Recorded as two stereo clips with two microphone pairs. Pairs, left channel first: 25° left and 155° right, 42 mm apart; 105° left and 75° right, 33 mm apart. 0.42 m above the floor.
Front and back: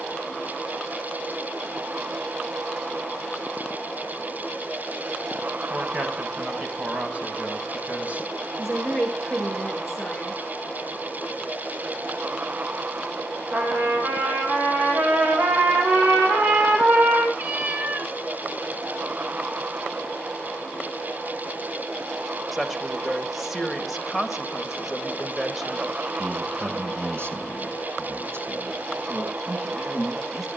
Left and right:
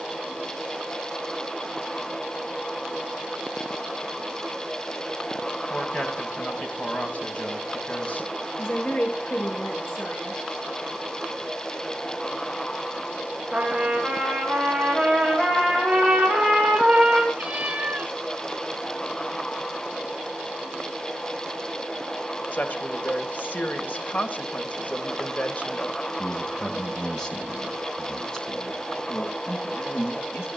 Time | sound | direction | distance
5.7 | a man speaking | 150° left | 3 m
8.6 | a woman speaking | 115° left | 8.5 m
13.5 | a trumpet | 165° right | 9.5 m
17.4 | a cat meowing | 125° right | 1.7 m
22.5 | a woman speaking | 115° left | 1.7 m
26.2 | a man speaking | straight behind | 3 m
29.1 | a man speaking | 125° left | 9.5 m